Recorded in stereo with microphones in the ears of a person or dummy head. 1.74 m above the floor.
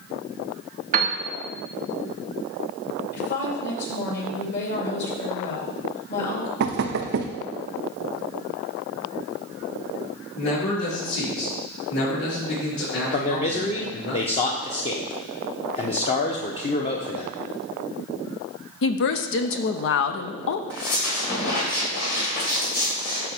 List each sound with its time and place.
0.9 s a piano: 40° right (ahead or behind), 0.9 m
3.1 s a woman speaking: 55° left (ahead or behind), 3 m
6.6 s knocking: 55° right (ahead or behind), 0.6 m
10.3 s a man speaking: 70° left (ahead or behind), 4.5 m
13.1 s a man speaking: 35° left (ahead or behind), 0.9 m
18.8 s a woman speaking: 65° left (ahead or behind), 0.7 m
20.7 s a squeak: 55° left (ahead or behind), 2.5 m